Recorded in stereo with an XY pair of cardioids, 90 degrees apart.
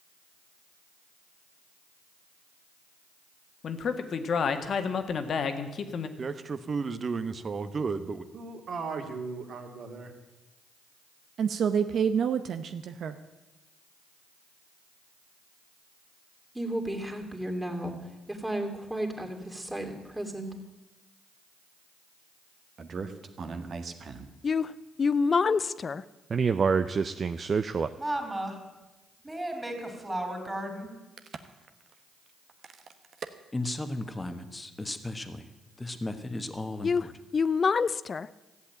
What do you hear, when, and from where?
3.6 s a man speaking: 55° left, 1.6 m
6.2 s a man speaking: 40° right, 1.1 m
8.3 s a man speaking: 60° right, 2.5 m
11.4 s a woman speaking: 65° right, 0.8 m
16.6 s a woman speaking: 10° right, 3 m
22.8 s a man speaking: 50° right, 1.6 m
24.4 s a woman speaking: 40° left, 0.6 m
26.3 s a man speaking: 40° right, 0.5 m
28.0 s a woman speaking: 15° right, 3.5 m
31.2 s a crack: 55° right, 1.1 m
33.5 s a man speaking: 20° left, 1.4 m
36.8 s a woman speaking: 40° left, 0.5 m